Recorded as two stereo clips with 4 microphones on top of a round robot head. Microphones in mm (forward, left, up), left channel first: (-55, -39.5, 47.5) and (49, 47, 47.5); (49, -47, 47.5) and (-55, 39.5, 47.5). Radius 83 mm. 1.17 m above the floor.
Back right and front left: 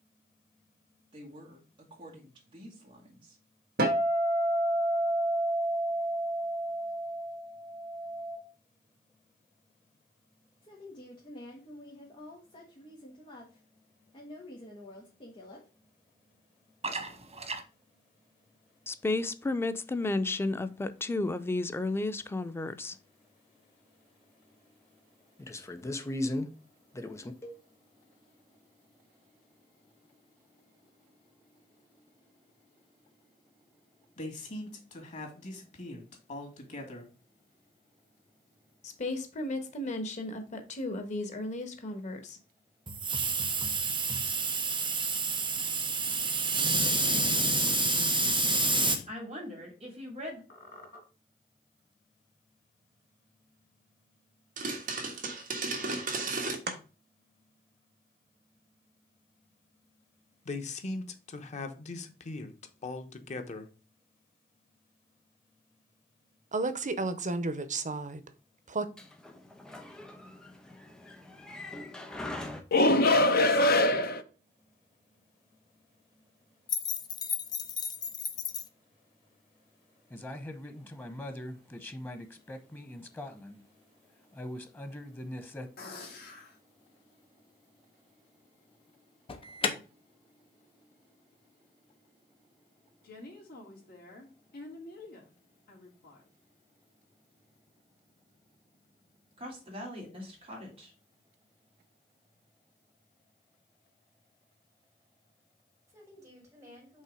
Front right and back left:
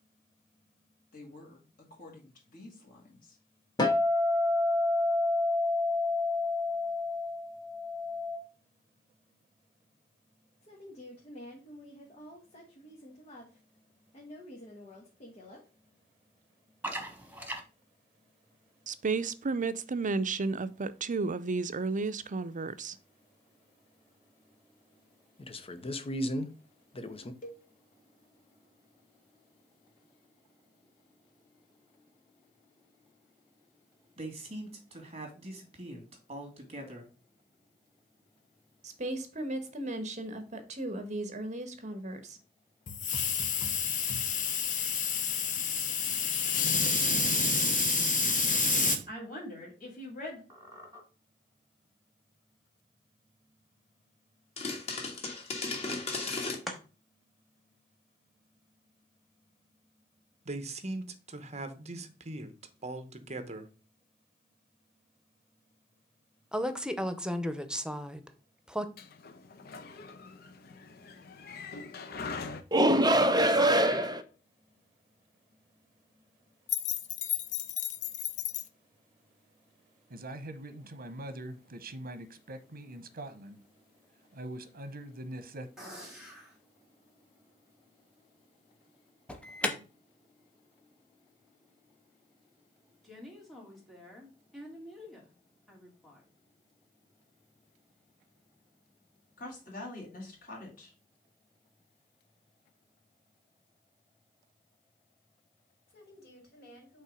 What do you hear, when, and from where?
1.1 s a woman speaking: 15° right, 2 m
3.8 s a guitar: 25° left, 1.1 m
10.6 s a woman speaking: 85° right, 1.5 m
16.8 s chewing: 65° left, 1.0 m
18.9 s a woman speaking: 150° left, 0.5 m
25.4 s a man speaking: 75° right, 0.9 m
27.4 s a cowbell: 70° right, 1.1 m
34.2 s a man speaking: 175° right, 2.5 m
38.8 s a woman speaking: straight behind, 1.1 m
42.9 s a hiss: 15° right, 0.8 m
49.1 s a woman speaking: 10° right, 2.5 m
50.5 s a squeak: 155° right, 2 m
54.6 s a pop: 10° left, 1.4 m
56.7 s chopping: 50° left, 0.9 m
60.5 s a man speaking: straight behind, 0.9 m
66.5 s a woman speaking: 55° left, 0.7 m
69.0 s a sliding door: 55° right, 0.7 m
72.7 s a shout: 155° right, 0.5 m
76.7 s keys jangling: 80° right, 0.5 m
80.1 s a man speaking: 145° left, 0.8 m
85.8 s a gunshot: 135° right, 2 m
89.3 s an alarm: 120° right, 1.0 m
93.0 s a woman speaking: 130° right, 2.5 m
99.4 s a woman speaking: 10° right, 3 m
105.9 s a woman speaking: 30° right, 3.5 m